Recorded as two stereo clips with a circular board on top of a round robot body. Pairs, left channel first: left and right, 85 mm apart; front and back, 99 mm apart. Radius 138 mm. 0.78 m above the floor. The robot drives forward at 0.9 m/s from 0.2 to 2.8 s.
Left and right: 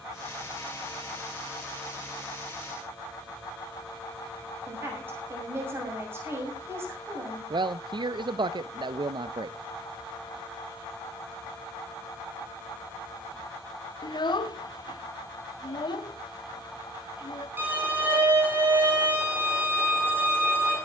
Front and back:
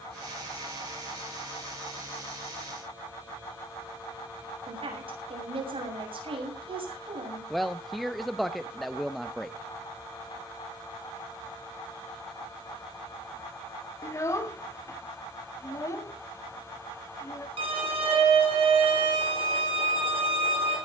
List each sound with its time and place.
4.7 s a woman speaking: 150° right, 7 m
7.5 s a man speaking: 90° right, 0.7 m
14.0 s a child speaking: 60° left, 1.2 m
17.6 s a violin: 160° right, 9 m